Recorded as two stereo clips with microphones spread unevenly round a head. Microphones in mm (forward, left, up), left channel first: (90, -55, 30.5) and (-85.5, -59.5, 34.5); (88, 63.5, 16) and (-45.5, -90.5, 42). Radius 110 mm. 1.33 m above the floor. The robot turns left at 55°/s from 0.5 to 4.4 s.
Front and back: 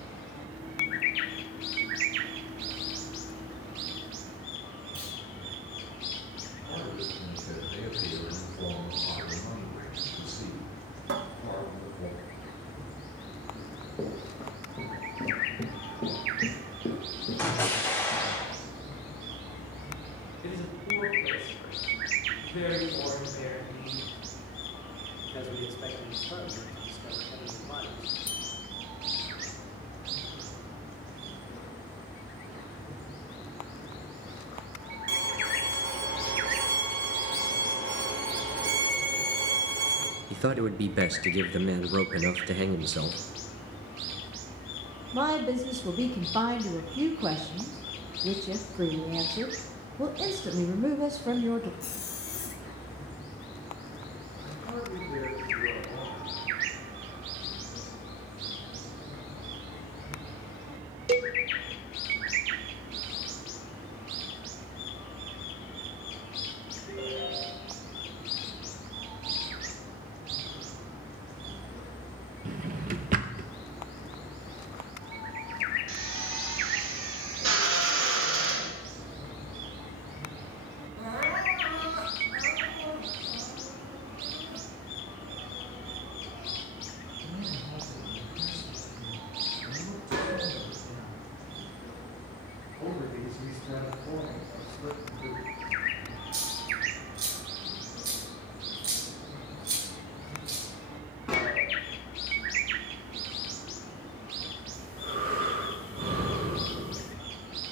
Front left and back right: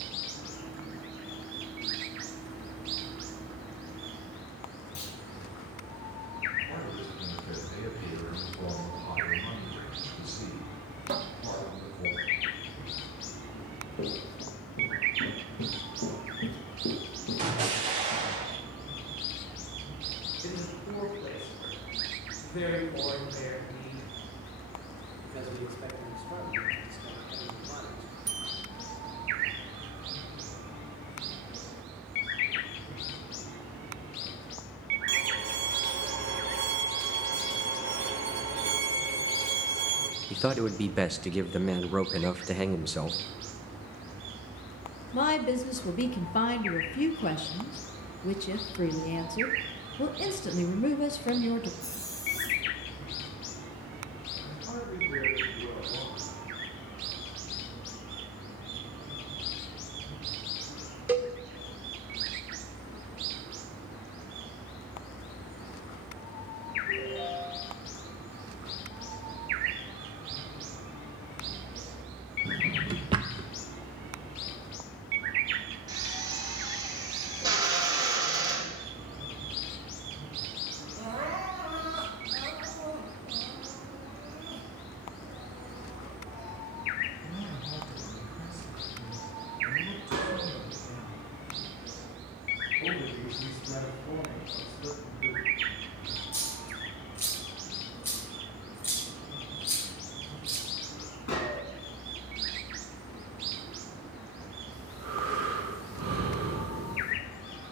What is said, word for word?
Very boring there, because we expect them to start with instead of having the bodies. He thought it would be best to give the man rope enough to hang himself. My business will be confined to a few questions, which, if freely answered, will instantly remove us from your door.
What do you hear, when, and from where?
5.0 s a clunk: 70° left, 4.5 m
6.7 s a man speaking: 55° left, 7.5 m
11.1 s a cupboard door: straight behind, 0.7 m
13.6 s running footsteps: 85° left, 4.5 m; by 18.3 s 25° left, 3 m
17.4 s an explosion: 75° right, 3.5 m
20.4 s a woman speaking: 10° left, 4 m
25.2 s a man speaking: 70° right, 4 m
28.3 s a bell: 60° right, 4 m
35.1 s a violin: 165° right, 2.5 m
40.3 s a man speaking: 140° left, 0.5 m
45.1 s a woman speaking: 105° left, 0.9 m
51.8 s a zipper: 25° right, 2 m
54.4 s a man speaking: 65° left, 7.5 m
61.1 s a cowbell: 165° left, 0.8 m
66.9 s a ringtone: 80° left, 8.5 m
72.5 s a drawer: straight behind, 0.6 m
75.9 s a drill: 155° left, 2 m
81.0 s crying: 165° left, 3.5 m
87.2 s a man speaking: 130° left, 2.5 m
90.1 s a gunshot: 165° right, 3 m
92.8 s a man speaking: 75° left, 9 m
96.3 s a dropped coin: 130° left, 3 m
101.3 s a gunshot: 95° left, 6.5 m
104.7 s breathing: 140° right, 3.5 m